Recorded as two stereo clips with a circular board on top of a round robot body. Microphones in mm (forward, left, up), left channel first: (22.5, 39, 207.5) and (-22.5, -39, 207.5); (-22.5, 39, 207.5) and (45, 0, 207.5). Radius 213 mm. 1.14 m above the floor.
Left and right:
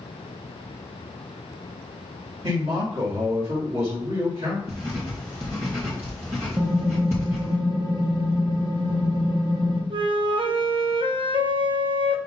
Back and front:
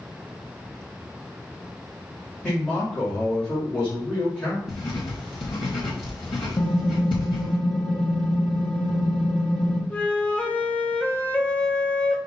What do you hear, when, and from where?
2.4 s a man speaking: 130° right, 2 m
4.7 s writing: 175° left, 0.5 m
6.6 s typing on a keyboard: 170° right, 0.9 m
9.9 s a flute: 140° right, 0.9 m